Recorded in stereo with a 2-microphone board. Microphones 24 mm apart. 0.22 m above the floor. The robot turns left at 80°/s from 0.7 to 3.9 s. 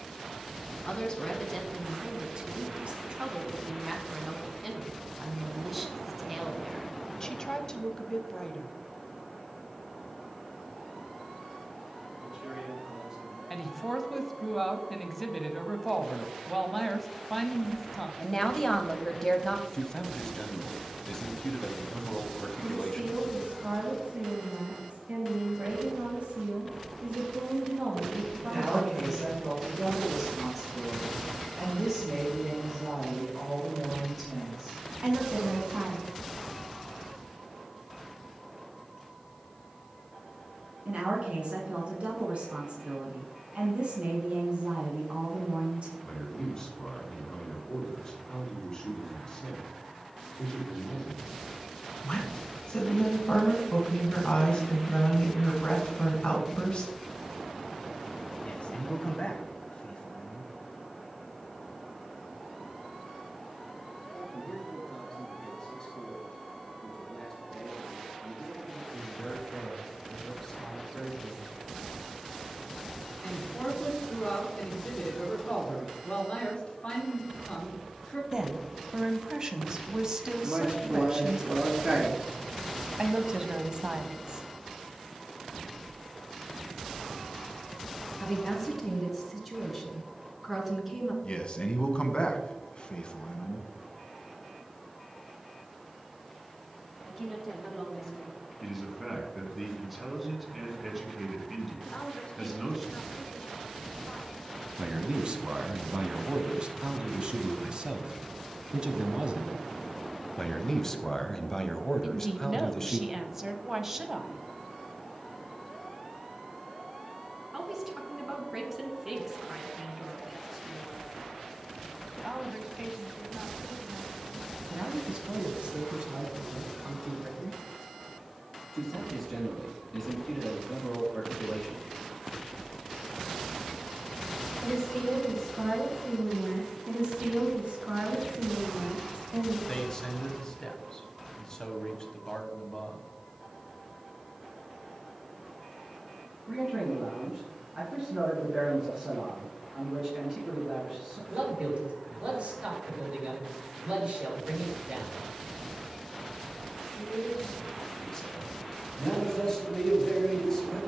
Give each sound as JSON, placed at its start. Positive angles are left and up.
{"t": 0.8, "sound": "a woman speaking", "azimuth_deg": 70, "distance_m": 2.0}
{"t": 7.1, "sound": "a woman speaking", "side_deg": 25, "distance_m": 1.0}
{"t": 12.2, "sound": "a man speaking", "side_deg": -30, "distance_m": 3.0}
{"t": 13.5, "sound": "a man speaking", "side_deg": 5, "distance_m": 1.2}
{"t": 18.2, "sound": "a woman speaking", "side_deg": 15, "distance_m": 1.0}
{"t": 19.7, "sound": "a man speaking", "side_deg": 25, "distance_m": 1.3}
{"t": 22.6, "sound": "a woman speaking", "side_deg": -65, "distance_m": 4.5}
{"t": 28.4, "sound": "a woman speaking", "side_deg": 0, "distance_m": 5.0}
{"t": 35.0, "sound": "a woman speaking", "side_deg": -45, "distance_m": 2.5}
{"t": 40.9, "sound": "a woman speaking", "side_deg": -60, "distance_m": 2.5}
{"t": 46.0, "sound": "a man speaking", "side_deg": 30, "distance_m": 2.5}
{"t": 52.0, "sound": "a woman speaking", "side_deg": 45, "distance_m": 2.5}
{"t": 58.4, "sound": "a man speaking", "side_deg": 40, "distance_m": 1.3}
{"t": 64.0, "sound": "a man speaking", "side_deg": 25, "distance_m": 3.0}
{"t": 68.9, "sound": "a man speaking", "side_deg": 0, "distance_m": 4.0}
{"t": 73.2, "sound": "a man speaking", "side_deg": 35, "distance_m": 2.5}
{"t": 78.3, "sound": "a woman speaking", "side_deg": -30, "distance_m": 1.2}
{"t": 80.4, "sound": "a man speaking", "side_deg": -50, "distance_m": 5.0}
{"t": 83.0, "sound": "a woman speaking", "side_deg": -35, "distance_m": 1.2}
{"t": 88.2, "sound": "a woman speaking", "side_deg": -5, "distance_m": 3.0}
{"t": 91.2, "sound": "a man speaking", "side_deg": 45, "distance_m": 1.4}
{"t": 97.0, "sound": "a woman speaking", "side_deg": -5, "distance_m": 6.0}
{"t": 98.6, "sound": "a man speaking", "side_deg": 0, "distance_m": 2.5}
{"t": 101.8, "sound": "a woman speaking", "side_deg": 45, "distance_m": 2.0}
{"t": 104.8, "sound": "a man speaking", "side_deg": -40, "distance_m": 1.3}
{"t": 110.4, "sound": "a man speaking", "side_deg": 15, "distance_m": 1.0}
{"t": 112.0, "sound": "a woman speaking", "side_deg": -15, "distance_m": 0.9}
{"t": 117.5, "sound": "a woman speaking", "side_deg": -10, "distance_m": 2.5}
{"t": 122.2, "sound": "a woman speaking", "side_deg": -25, "distance_m": 1.7}
{"t": 124.7, "sound": "a man speaking", "side_deg": -45, "distance_m": 2.0}
{"t": 128.7, "sound": "a man speaking", "side_deg": 5, "distance_m": 4.5}
{"t": 134.6, "sound": "a woman speaking", "side_deg": 0, "distance_m": 4.0}
{"t": 136.9, "sound": "a woman speaking", "side_deg": -55, "distance_m": 3.0}
{"t": 139.7, "sound": "a man speaking", "side_deg": 25, "distance_m": 1.5}
{"t": 146.5, "sound": "a man speaking", "side_deg": -25, "distance_m": 3.0}
{"t": 151.3, "sound": "a man speaking", "side_deg": -60, "distance_m": 4.5}
{"t": 156.9, "sound": "a man speaking", "side_deg": 20, "distance_m": 4.5}